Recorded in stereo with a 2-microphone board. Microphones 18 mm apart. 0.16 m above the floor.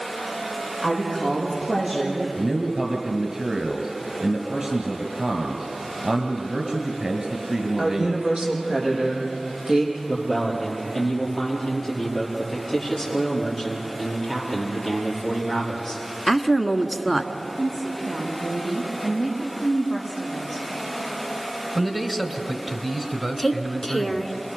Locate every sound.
0.8 s a woman speaking: 40° right (ahead or behind), 7 m
2.4 s a man speaking: 40° right (ahead or behind), 2 m
7.8 s a woman speaking: 40° right (ahead or behind), 6 m
10.1 s a man speaking: 5° left (ahead or behind), 4.5 m
16.3 s a woman speaking: 5° left (ahead or behind), 1.4 m
17.6 s a woman speaking: 10° right (ahead or behind), 7 m
21.8 s a man speaking: 15° right (ahead or behind), 1.3 m
23.4 s a woman speaking: 25° left (ahead or behind), 1.5 m